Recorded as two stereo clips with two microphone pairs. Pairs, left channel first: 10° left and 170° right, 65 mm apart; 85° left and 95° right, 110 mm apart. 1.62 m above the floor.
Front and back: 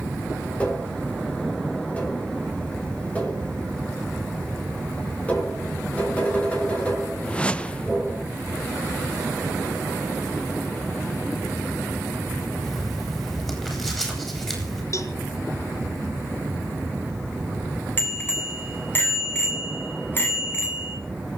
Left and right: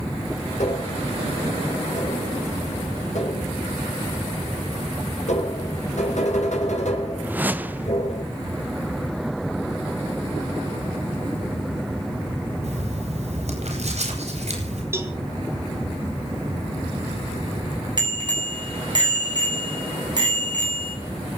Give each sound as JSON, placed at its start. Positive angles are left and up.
{"t": 0.6, "sound": "tapping", "azimuth_deg": 85, "distance_m": 5.5}
{"t": 7.2, "sound": "a whoosh", "azimuth_deg": -40, "distance_m": 0.7}
{"t": 12.6, "sound": "writing", "azimuth_deg": -70, "distance_m": 8.5}
{"t": 14.9, "sound": "a cowbell", "azimuth_deg": -25, "distance_m": 2.5}
{"t": 18.0, "sound": "a bicycle bell", "azimuth_deg": -45, "distance_m": 8.5}